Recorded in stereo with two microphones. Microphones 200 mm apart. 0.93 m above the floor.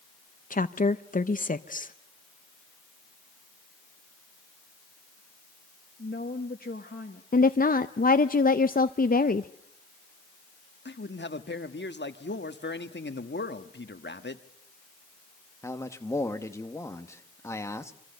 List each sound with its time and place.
0.5 s a woman speaking: 40° left (ahead or behind), 0.8 m
6.0 s a woman speaking: 50° left (ahead or behind), 1.4 m
7.3 s a woman speaking: 45° left (ahead or behind), 0.6 m
10.8 s a man speaking: 60° left (ahead or behind), 1.3 m
15.6 s a man speaking: 15° left (ahead or behind), 1.4 m